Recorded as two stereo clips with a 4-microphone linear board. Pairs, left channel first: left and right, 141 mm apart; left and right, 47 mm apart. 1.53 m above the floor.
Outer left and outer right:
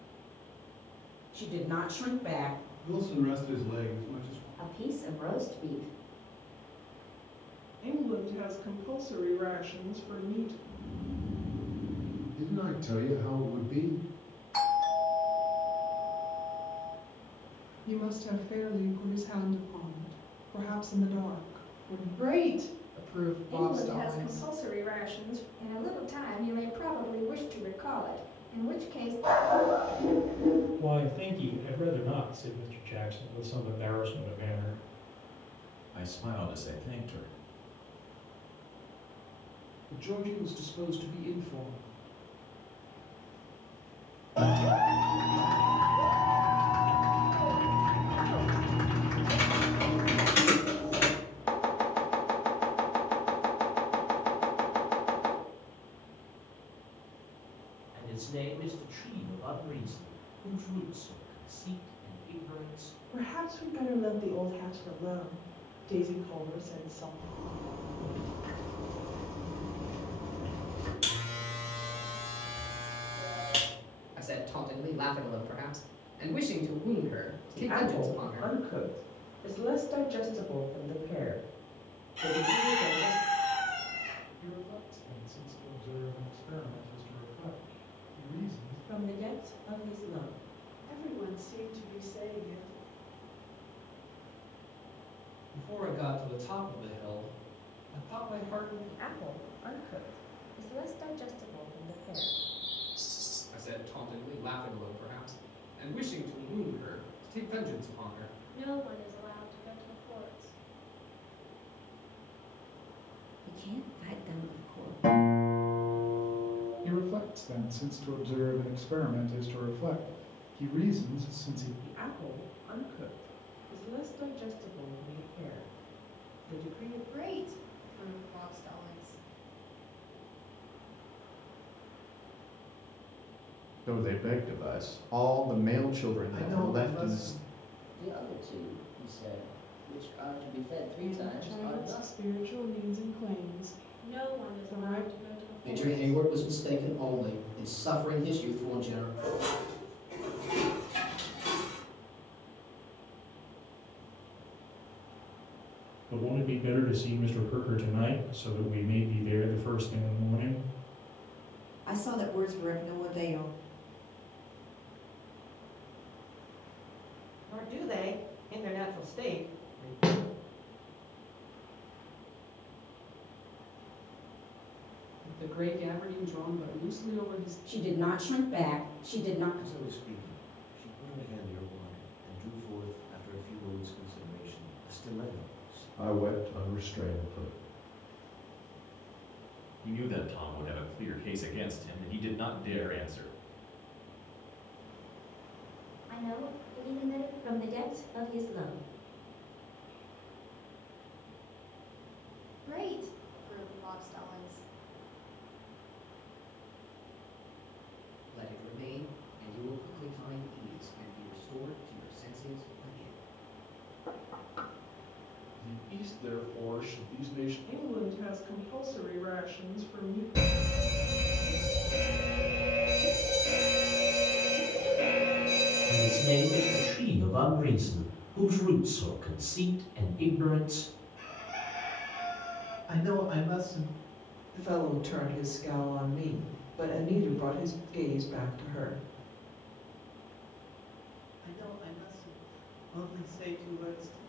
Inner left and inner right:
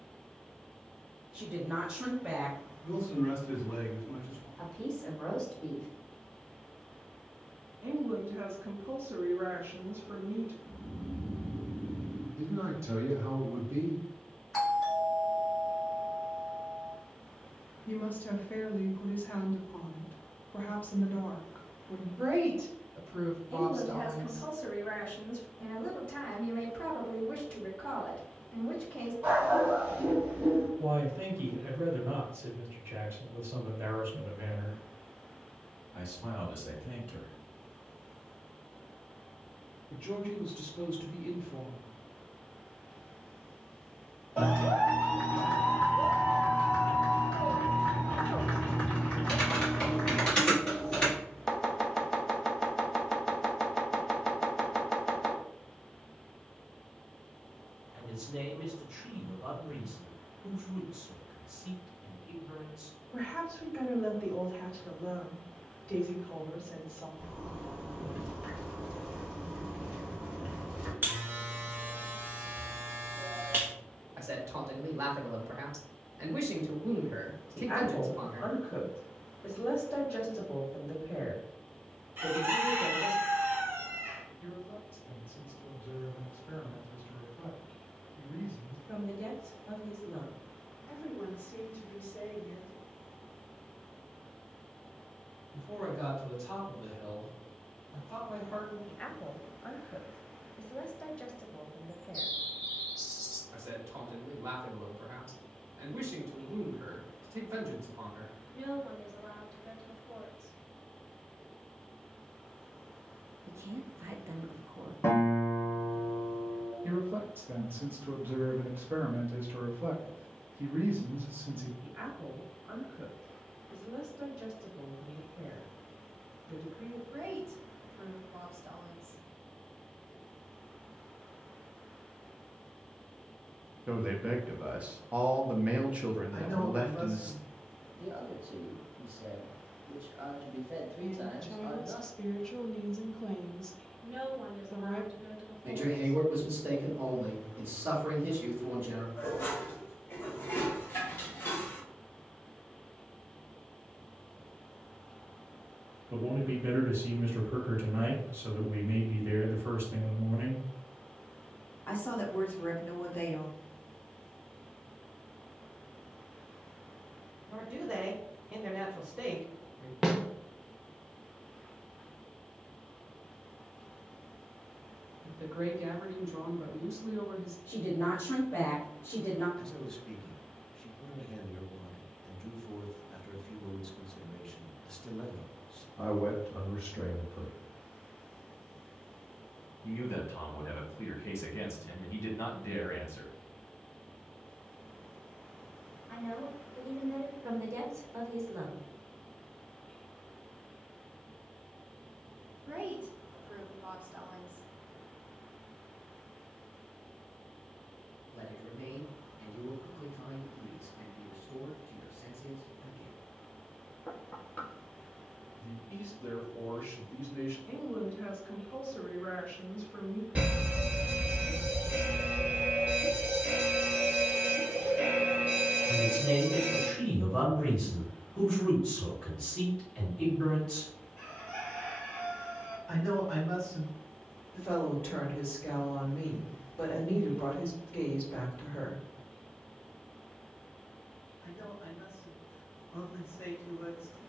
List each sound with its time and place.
1.3 s a woman speaking: 15° right (ahead or behind), 0.6 m
2.8 s a man speaking: 60° left (ahead or behind), 1.8 m
4.6 s a woman speaking: 15° left (ahead or behind), 1.2 m
7.8 s a woman speaking: 55° right (ahead or behind), 0.5 m
10.6 s snoring: 30° right (ahead or behind), 0.9 m
12.4 s a man speaking: 80° right, 0.8 m
14.5 s a doorbell: 5° left (ahead or behind), 1.9 m
17.9 s a woman speaking: 35° left (ahead or behind), 0.6 m
22.2 s a woman speaking: 65° right (ahead or behind), 1.0 m
23.5 s a woman speaking: 35° left (ahead or behind), 1.8 m
25.6 s a woman speaking: 30° left (ahead or behind), 1.6 m
29.2 s a dog barking: 40° right (ahead or behind), 1.2 m
30.8 s a man speaking: 60° right (ahead or behind), 0.9 m
35.9 s a man speaking: 35° left (ahead or behind), 1.8 m
39.9 s a woman speaking: 25° left (ahead or behind), 1.6 m
44.4 s a clap: 25° left (ahead or behind), 1.6 m
49.3 s typing on a keyboard: 15° left (ahead or behind), 1.1 m
51.5 s chopping: 10° left (ahead or behind), 0.6 m
57.9 s a man speaking: 15° right (ahead or behind), 1.2 m
63.1 s a woman speaking: 20° left (ahead or behind), 1.8 m
67.2 s a zipper: 20° right (ahead or behind), 1.0 m
71.0 s a buzzer: 50° right (ahead or behind), 0.7 m
74.2 s a man speaking: 80° right, 0.9 m
77.5 s a woman speaking: 40° left (ahead or behind), 1.4 m
82.2 s a bird: 55° right (ahead or behind), 0.8 m
84.4 s a man speaking: 40° left (ahead or behind), 1.4 m
88.9 s a woman speaking: 15° left (ahead or behind), 1.6 m
90.9 s a woman speaking: 40° left (ahead or behind), 1.6 m
95.5 s a man speaking: 10° left (ahead or behind), 1.9 m
98.9 s a woman speaking: 25° left (ahead or behind), 0.5 m
101.9 s a bird: 5° left (ahead or behind), 1.4 m
103.5 s a man speaking: 70° right (ahead or behind), 1.2 m
108.5 s a woman speaking: 15° left (ahead or behind), 1.4 m
113.5 s a woman speaking: 70° right (ahead or behind), 0.5 m
115.0 s a guitar: 70° left (ahead or behind), 1.3 m
116.8 s a man speaking: 45° right (ahead or behind), 0.9 m
121.8 s a woman speaking: 40° right (ahead or behind), 0.9 m
127.1 s a woman speaking: 60° right (ahead or behind), 0.8 m
133.9 s a man speaking: 30° right (ahead or behind), 0.6 m
136.3 s a man speaking: 40° left (ahead or behind), 1.7 m
137.9 s a man speaking: 40° right (ahead or behind), 0.9 m
141.0 s a woman speaking: 10° left (ahead or behind), 0.5 m
144.0 s a woman speaking: 15° right (ahead or behind), 0.8 m
145.6 s a man speaking: 50° right (ahead or behind), 1.1 m
149.2 s dishes clattering: 50° left (ahead or behind), 1.3 m
156.1 s a man speaking: 60° right (ahead or behind), 1.0 m
161.9 s a woman speaking: 40° left (ahead or behind), 0.8 m
167.5 s a man speaking: 15° right (ahead or behind), 0.6 m
170.0 s a snare drum: 5° right (ahead or behind), 0.5 m
175.2 s a woman speaking: 70° right (ahead or behind), 0.9 m
177.7 s a woman speaking: 65° left (ahead or behind), 1.0 m
179.6 s a man speaking: 15° left (ahead or behind), 0.6 m
186.0 s a man speaking: 5° right (ahead or behind), 1.6 m
189.8 s a man speaking: 70° left (ahead or behind), 0.9 m
196.1 s a woman speaking: 10° left (ahead or behind), 1.7 m
197.4 s a woman speaking: 75° right (ahead or behind), 0.8 m
202.7 s a woman speaking: 30° right (ahead or behind), 0.7 m
208.3 s a man speaking: 60° left (ahead or behind), 1.1 m
214.1 s knocking: 35° left (ahead or behind), 0.6 m
215.6 s a man speaking: 55° left (ahead or behind), 1.7 m
217.7 s a woman speaking: 25° left (ahead or behind), 1.2 m
220.3 s a fire alarm: 30° right (ahead or behind), 0.9 m
225.9 s a man speaking: 15° left (ahead or behind), 1.9 m
231.2 s a bird: 25° left (ahead or behind), 1.9 m
232.9 s a man speaking: 15° left (ahead or behind), 1.8 m
234.5 s a woman speaking: 40° left (ahead or behind), 1.6 m
241.4 s a man speaking: 60° left (ahead or behind), 0.9 m